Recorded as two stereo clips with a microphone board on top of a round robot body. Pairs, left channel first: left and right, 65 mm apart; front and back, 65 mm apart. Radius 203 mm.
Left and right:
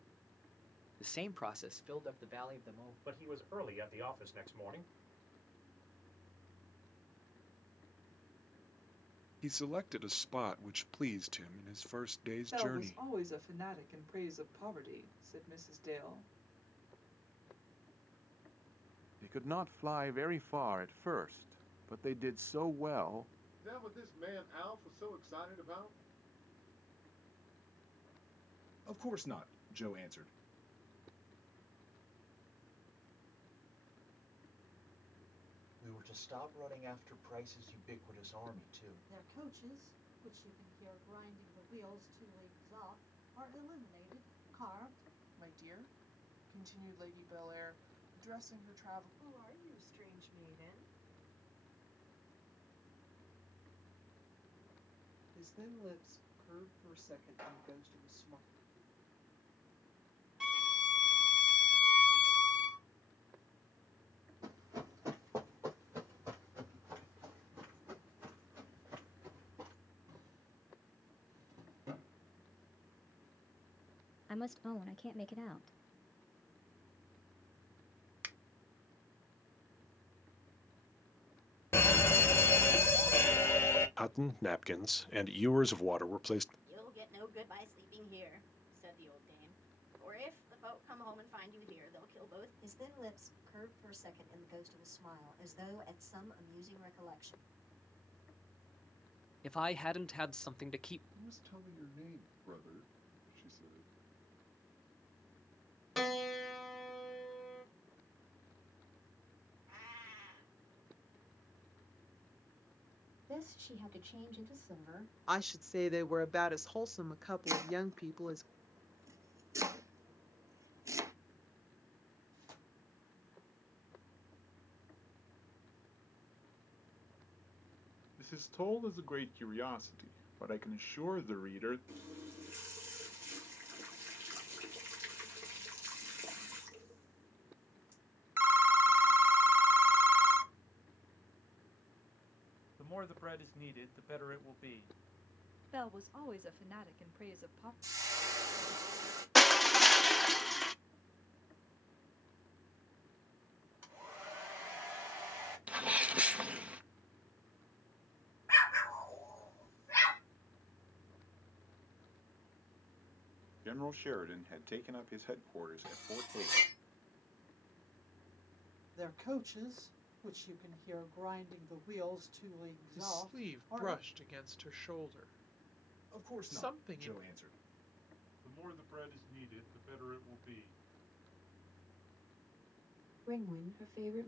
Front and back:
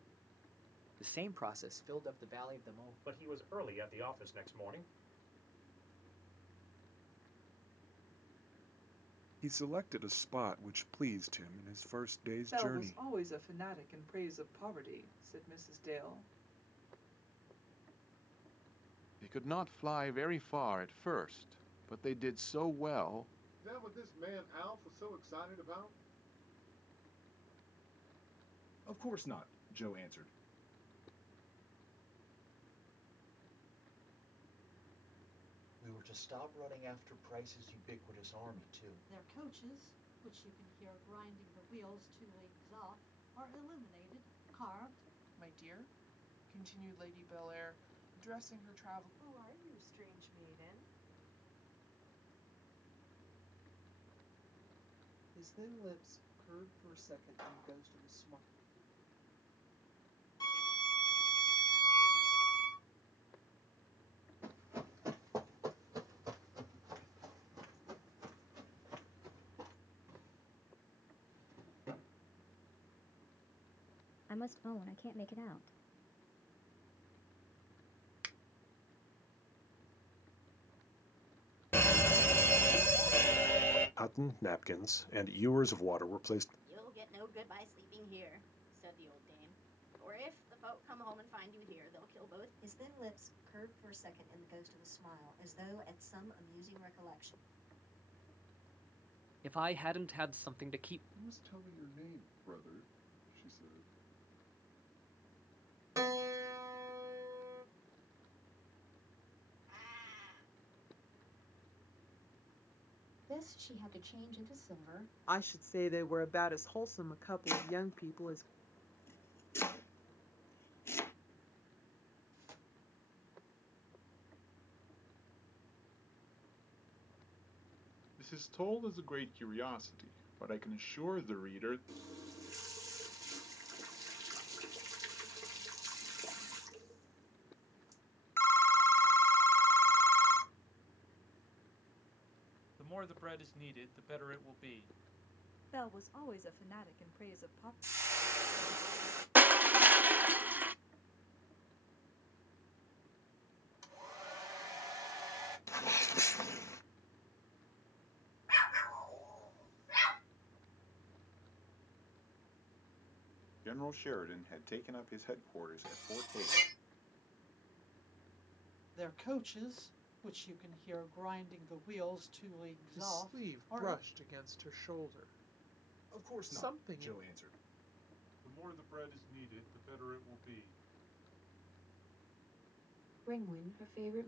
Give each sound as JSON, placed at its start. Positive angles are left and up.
{"t": 1.0, "sound": "a man speaking", "azimuth_deg": 120, "distance_m": 0.6}
{"t": 3.0, "sound": "a man speaking", "azimuth_deg": -135, "distance_m": 3.5}
{"t": 9.4, "sound": "a man speaking", "azimuth_deg": -170, "distance_m": 0.6}
{"t": 12.5, "sound": "a woman speaking", "azimuth_deg": -125, "distance_m": 2.0}
{"t": 19.2, "sound": "a man speaking", "azimuth_deg": -70, "distance_m": 0.6}
{"t": 23.6, "sound": "a man speaking", "azimuth_deg": -155, "distance_m": 2.5}
{"t": 28.9, "sound": "a man speaking", "azimuth_deg": -15, "distance_m": 1.1}
{"t": 35.8, "sound": "a man speaking", "azimuth_deg": -150, "distance_m": 4.5}
{"t": 39.1, "sound": "a man speaking", "azimuth_deg": -100, "distance_m": 2.0}
{"t": 45.4, "sound": "a woman speaking", "azimuth_deg": -100, "distance_m": 1.6}
{"t": 49.2, "sound": "a woman speaking", "azimuth_deg": -130, "distance_m": 4.0}
{"t": 55.4, "sound": "a woman speaking", "azimuth_deg": -150, "distance_m": 1.6}
{"t": 57.4, "sound": "a gunshot", "azimuth_deg": -150, "distance_m": 4.5}
{"t": 60.4, "sound": "a violin", "azimuth_deg": -10, "distance_m": 1.6}
{"t": 64.4, "sound": "running footsteps", "azimuth_deg": -120, "distance_m": 0.8}
{"t": 70.1, "sound": "a drawer", "azimuth_deg": -130, "distance_m": 4.0}
{"t": 74.3, "sound": "a woman speaking", "azimuth_deg": 5, "distance_m": 0.6}
{"t": 78.2, "sound": "a finger snap", "azimuth_deg": -125, "distance_m": 1.1}
{"t": 81.7, "sound": "an alarm", "azimuth_deg": 50, "distance_m": 1.3}
{"t": 84.0, "sound": "a man speaking", "azimuth_deg": 5, "distance_m": 0.6}
{"t": 86.7, "sound": "a man speaking", "azimuth_deg": -130, "distance_m": 1.9}
{"t": 92.6, "sound": "a woman speaking", "azimuth_deg": -130, "distance_m": 3.5}
{"t": 99.4, "sound": "a man speaking", "azimuth_deg": 155, "distance_m": 0.6}
{"t": 101.2, "sound": "a man speaking", "azimuth_deg": -140, "distance_m": 4.0}
{"t": 106.0, "sound": "a piano", "azimuth_deg": 180, "distance_m": 1.1}
{"t": 109.7, "sound": "a cat meowing", "azimuth_deg": -145, "distance_m": 4.0}
{"t": 113.3, "sound": "a woman speaking", "azimuth_deg": -145, "distance_m": 2.5}
{"t": 115.3, "sound": "a woman speaking", "azimuth_deg": -10, "distance_m": 0.7}
{"t": 117.5, "sound": "chopping", "azimuth_deg": -50, "distance_m": 0.7}
{"t": 122.3, "sound": "tearing paper", "azimuth_deg": -130, "distance_m": 2.5}
{"t": 128.2, "sound": "a man speaking", "azimuth_deg": 60, "distance_m": 1.1}
{"t": 131.9, "sound": "a running tap", "azimuth_deg": -145, "distance_m": 1.8}
{"t": 138.4, "sound": "a phone ringing", "azimuth_deg": -40, "distance_m": 0.8}
{"t": 142.8, "sound": "a man speaking", "azimuth_deg": 90, "distance_m": 1.1}
{"t": 145.7, "sound": "a woman speaking", "azimuth_deg": -35, "distance_m": 1.1}
{"t": 147.8, "sound": "frying", "azimuth_deg": -125, "distance_m": 0.7}
{"t": 149.3, "sound": "crushing", "azimuth_deg": 175, "distance_m": 0.5}
{"t": 153.8, "sound": "a hair dryer", "azimuth_deg": -150, "distance_m": 3.0}
{"t": 155.7, "sound": "a sneeze", "azimuth_deg": -25, "distance_m": 0.9}
{"t": 158.5, "sound": "an explosion", "azimuth_deg": 45, "distance_m": 1.3}
{"t": 163.7, "sound": "a man speaking", "azimuth_deg": -40, "distance_m": 1.1}
{"t": 165.8, "sound": "cutlery clinking", "azimuth_deg": -145, "distance_m": 3.5}
{"t": 169.0, "sound": "a man speaking", "azimuth_deg": -95, "distance_m": 1.6}
{"t": 172.9, "sound": "a woman speaking", "azimuth_deg": -170, "distance_m": 1.0}
{"t": 176.1, "sound": "a man speaking", "azimuth_deg": -140, "distance_m": 3.0}
{"t": 178.4, "sound": "a man speaking", "azimuth_deg": -150, "distance_m": 3.5}
{"t": 183.3, "sound": "a woman speaking", "azimuth_deg": -130, "distance_m": 3.0}